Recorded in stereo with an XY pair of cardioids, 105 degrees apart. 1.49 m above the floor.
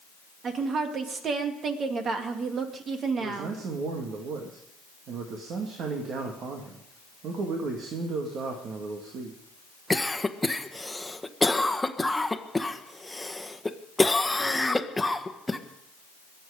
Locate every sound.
0.4 s a woman speaking: 55° right, 2.5 m
3.2 s a man speaking: 70° right, 2.5 m
9.9 s a cough: 10° left, 1.4 m